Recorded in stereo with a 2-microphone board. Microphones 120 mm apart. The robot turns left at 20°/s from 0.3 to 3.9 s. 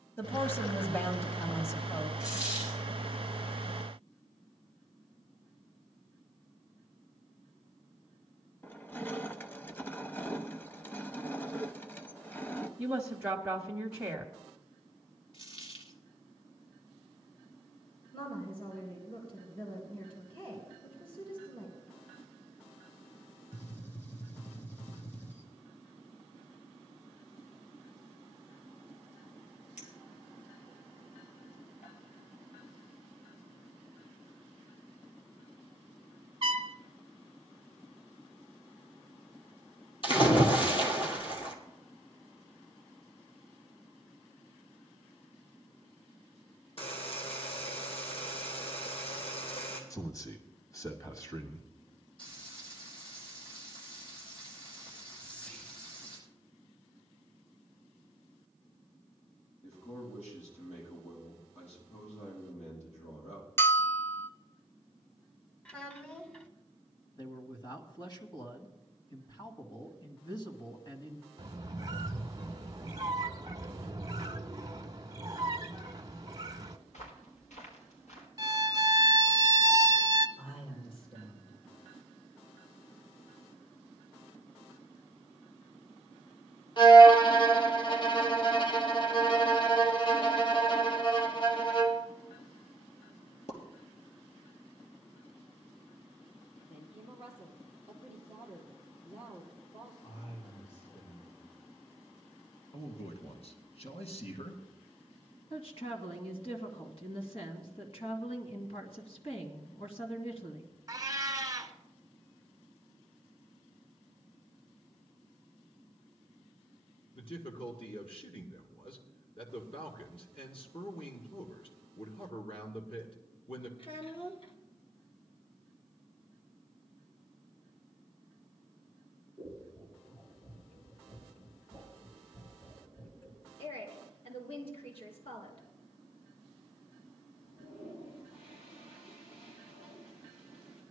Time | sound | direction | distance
0.2 | a woman speaking | 15° left (ahead or behind) | 1.1 m
2.2 | a dropped coin | 35° left (ahead or behind) | 5.5 m
8.6 | crushing | 15° left (ahead or behind) | 0.7 m
12.8 | a woman speaking | 10° right (ahead or behind) | 1.0 m
15.3 | a dropped coin | 45° left (ahead or behind) | 1.0 m
18.1 | a woman speaking | 45° left (ahead or behind) | 3 m
23.5 | a gunshot | 20° left (ahead or behind) | 2 m
29.8 | a clink | 75° left (ahead or behind) | 3.5 m
36.4 | a trumpet | 50° right (ahead or behind) | 0.8 m
40.0 | a splash | 45° left (ahead or behind) | 2.0 m
46.8 | a buzzer | 50° left (ahead or behind) | 2.5 m
49.9 | a man speaking | 30° left (ahead or behind) | 1.2 m
52.2 | frying | 45° left (ahead or behind) | 8 m
55.2 | whispering | 10° left (ahead or behind) | 1.5 m
59.6 | a man speaking | 75° left (ahead or behind) | 8.5 m
63.6 | a bell | 20° left (ahead or behind) | 0.5 m
65.7 | a child speaking | 10° left (ahead or behind) | 1.2 m
67.2 | a man speaking | 40° left (ahead or behind) | 1.9 m
71.4 | a squeak | 30° right (ahead or behind) | 1.0 m
76.9 | footsteps | 80° left | 4.5 m
78.4 | a violin | 35° right (ahead or behind) | 0.7 m
80.4 | a man speaking | 50° left (ahead or behind) | 6 m
86.8 | a violin | 45° left (ahead or behind) | 1.2 m
93.5 | a pop | 70° left (ahead or behind) | 2.5 m
96.7 | a woman speaking | 55° left (ahead or behind) | 4.5 m
100.0 | a man speaking | 65° left (ahead or behind) | 4.5 m
102.7 | a man speaking | 60° left (ahead or behind) | 2.0 m
105.5 | a woman speaking | 55° left (ahead or behind) | 2.5 m
110.9 | a cat meowing | 30° right (ahead or behind) | 0.9 m
117.2 | a man speaking | 50° left (ahead or behind) | 2 m
123.8 | a child speaking | 50° left (ahead or behind) | 2 m
129.4 | scissors | 40° left (ahead or behind) | 3 m
133.6 | a woman speaking | 55° left (ahead or behind) | 4 m
137.4 | a toilet flushing | 60° left (ahead or behind) | 5.5 m